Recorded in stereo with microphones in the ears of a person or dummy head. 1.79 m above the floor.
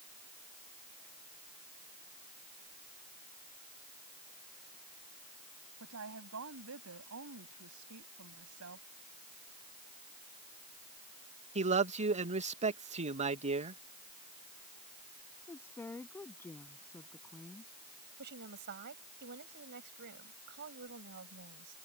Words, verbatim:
But I have gone thither only to escape from myself. He loves you and respects you, my dear. It's very good, Jim, said the Queen. Pushing them aside, he went into the next room, calling Little Nell's names.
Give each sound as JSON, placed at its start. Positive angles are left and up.
{"t": 5.8, "sound": "a woman speaking", "side_deg": -75}
{"t": 11.6, "sound": "a man speaking", "side_deg": -40}
{"t": 15.5, "sound": "a woman speaking", "side_deg": 10}
{"t": 18.2, "sound": "a woman speaking", "side_deg": -60}